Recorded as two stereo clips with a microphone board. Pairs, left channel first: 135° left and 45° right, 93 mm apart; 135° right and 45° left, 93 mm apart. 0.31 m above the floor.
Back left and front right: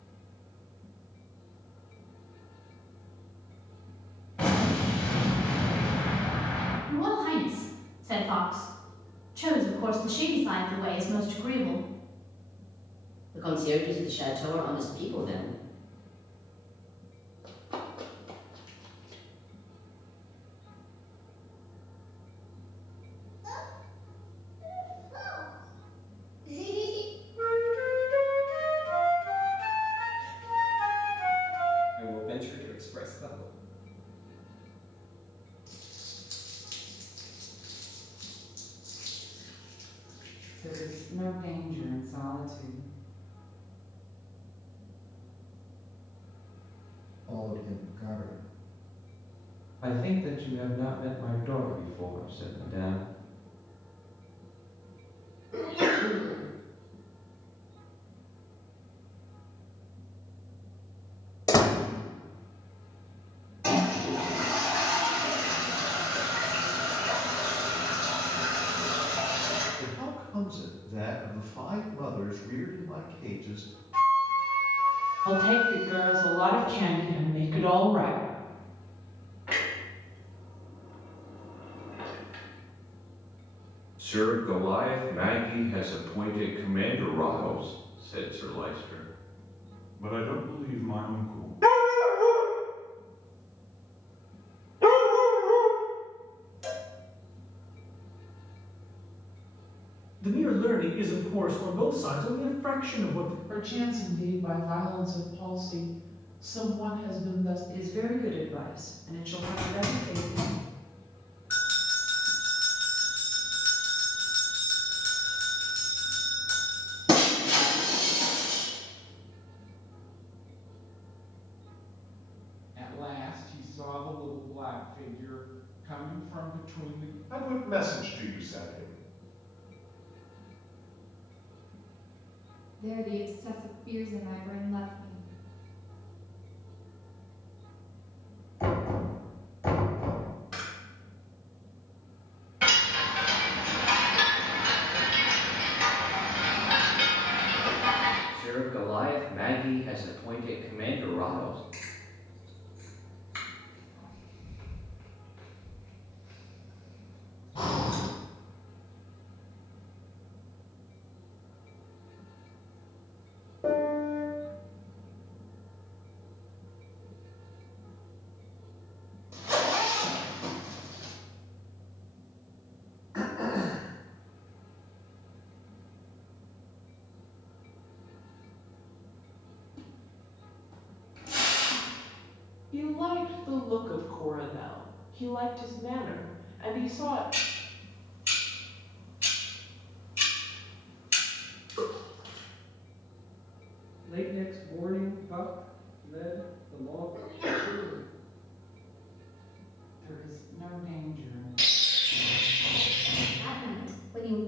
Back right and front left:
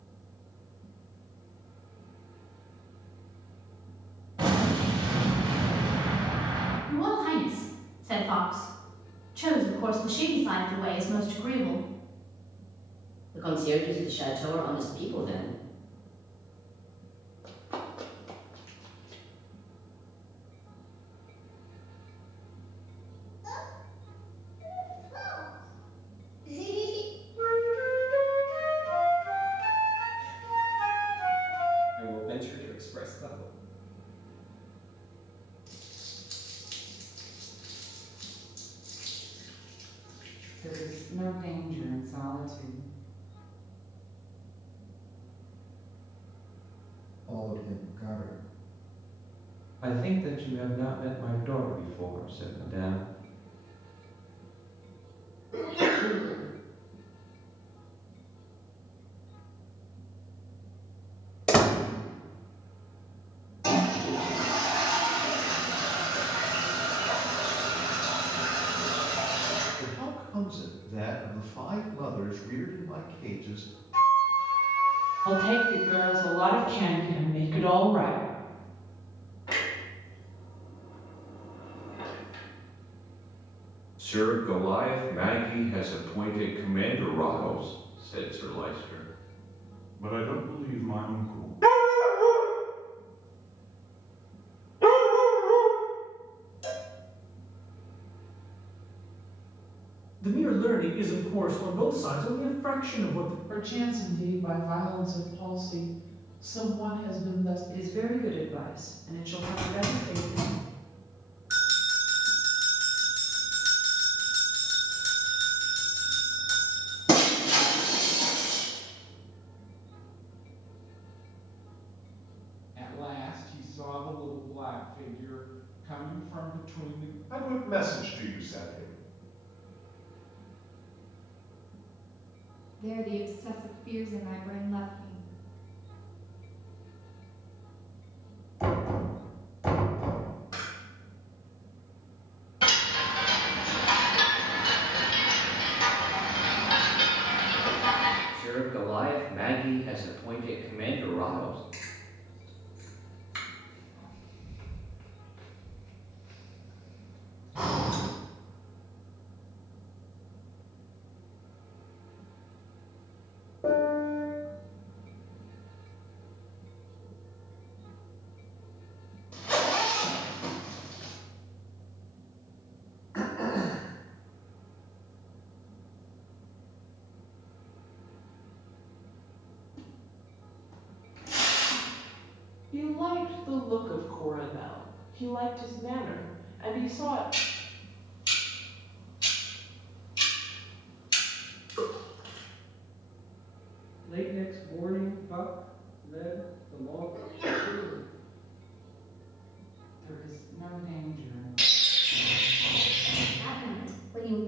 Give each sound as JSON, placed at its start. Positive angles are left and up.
{"t": 4.4, "sound": "an explosion", "azimuth_deg": 60, "distance_m": 0.8}
{"t": 6.9, "sound": "a woman speaking", "azimuth_deg": -30, "distance_m": 1.7}
{"t": 13.3, "sound": "a woman speaking", "azimuth_deg": -5, "distance_m": 1.1}
{"t": 17.4, "sound": "running footsteps", "azimuth_deg": -10, "distance_m": 1.0}
{"t": 23.4, "sound": "a child speaking", "azimuth_deg": -85, "distance_m": 1.4}
{"t": 27.4, "sound": "a flute", "azimuth_deg": 35, "distance_m": 1.1}
{"t": 32.0, "sound": "a man speaking", "azimuth_deg": -120, "distance_m": 1.8}
{"t": 35.7, "sound": "crumpling", "azimuth_deg": 150, "distance_m": 1.1}
{"t": 40.6, "sound": "a woman speaking", "azimuth_deg": 115, "distance_m": 1.2}
{"t": 47.3, "sound": "a man speaking", "azimuth_deg": -5, "distance_m": 1.5}
{"t": 49.8, "sound": "a man speaking", "azimuth_deg": 125, "distance_m": 0.9}
{"t": 55.5, "sound": "a sneeze", "azimuth_deg": 15, "distance_m": 1.8}
{"t": 61.5, "sound": "a door slam", "azimuth_deg": 145, "distance_m": 0.6}
{"t": 63.6, "sound": "a toilet flushing", "azimuth_deg": -105, "distance_m": 2.0}
{"t": 69.8, "sound": "a man speaking", "azimuth_deg": -70, "distance_m": 1.7}
{"t": 73.9, "sound": "a flute", "azimuth_deg": -100, "distance_m": 1.4}
{"t": 75.2, "sound": "a woman speaking", "azimuth_deg": -40, "distance_m": 1.5}
{"t": 79.5, "sound": "a clunk", "azimuth_deg": -115, "distance_m": 1.3}
{"t": 84.0, "sound": "a man speaking", "azimuth_deg": -95, "distance_m": 1.4}
{"t": 90.0, "sound": "a man speaking", "azimuth_deg": 15, "distance_m": 1.4}
{"t": 91.6, "sound": "a dog barking", "azimuth_deg": -90, "distance_m": 1.0}
{"t": 96.6, "sound": "a cowbell", "azimuth_deg": -130, "distance_m": 0.6}
{"t": 100.2, "sound": "a man speaking", "azimuth_deg": -105, "distance_m": 1.7}
{"t": 103.5, "sound": "a woman speaking", "azimuth_deg": -130, "distance_m": 1.4}
{"t": 107.7, "sound": "a woman speaking", "azimuth_deg": 75, "distance_m": 1.4}
{"t": 109.4, "sound": "a zipper", "azimuth_deg": -80, "distance_m": 2.0}
{"t": 111.5, "sound": "a bell", "azimuth_deg": 75, "distance_m": 1.1}
{"t": 117.1, "sound": "breaking glass", "azimuth_deg": -80, "distance_m": 1.8}
{"t": 122.8, "sound": "a woman speaking", "azimuth_deg": -85, "distance_m": 1.8}
{"t": 127.3, "sound": "a man speaking", "azimuth_deg": -115, "distance_m": 1.2}
{"t": 132.8, "sound": "a woman speaking", "azimuth_deg": -50, "distance_m": 1.6}
{"t": 138.6, "sound": "knocking", "azimuth_deg": 105, "distance_m": 1.3}
{"t": 140.5, "sound": "a camera shutter", "azimuth_deg": -130, "distance_m": 1.1}
{"t": 142.6, "sound": "a chime", "azimuth_deg": -120, "distance_m": 1.2}
{"t": 148.3, "sound": "a man speaking", "azimuth_deg": 100, "distance_m": 0.9}
{"t": 151.7, "sound": "chewing", "azimuth_deg": -25, "distance_m": 1.2}
{"t": 157.6, "sound": "breathing", "azimuth_deg": 125, "distance_m": 0.6}
{"t": 163.6, "sound": "a piano", "azimuth_deg": -130, "distance_m": 0.7}
{"t": 169.3, "sound": "a zipper", "azimuth_deg": -70, "distance_m": 0.5}
{"t": 173.1, "sound": "throat clearing", "azimuth_deg": -75, "distance_m": 1.3}
{"t": 179.8, "sound": "a splash", "azimuth_deg": -80, "distance_m": 1.7}
{"t": 182.7, "sound": "a woman speaking", "azimuth_deg": 85, "distance_m": 1.2}
{"t": 187.3, "sound": "ticking", "azimuth_deg": -105, "distance_m": 1.1}
{"t": 191.7, "sound": "a splash", "azimuth_deg": -20, "distance_m": 0.8}
{"t": 194.1, "sound": "a woman speaking", "azimuth_deg": -75, "distance_m": 1.4}
{"t": 197.1, "sound": "a sneeze", "azimuth_deg": -75, "distance_m": 0.9}
{"t": 200.0, "sound": "a woman speaking", "azimuth_deg": -110, "distance_m": 1.8}
{"t": 201.6, "sound": "a bird", "azimuth_deg": -35, "distance_m": 0.9}
{"t": 203.4, "sound": "a woman speaking", "azimuth_deg": -105, "distance_m": 1.4}